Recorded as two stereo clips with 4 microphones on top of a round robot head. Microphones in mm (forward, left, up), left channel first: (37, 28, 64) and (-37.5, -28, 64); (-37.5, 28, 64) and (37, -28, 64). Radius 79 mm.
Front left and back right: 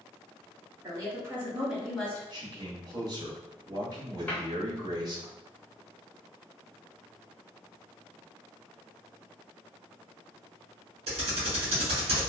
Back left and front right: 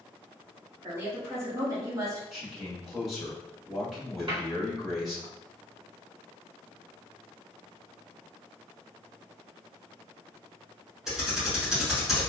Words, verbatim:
She came closer, walking with the airy grace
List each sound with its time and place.
0.8 s a woman speaking: 95° right, 1.4 m; by 2.2 s 25° right, 0.9 m
2.3 s a man speaking: 125° right, 1.7 m
4.3 s a cupboard door: 35° right, 1.4 m
11.1 s typing on a keyboard: 125° right, 1.6 m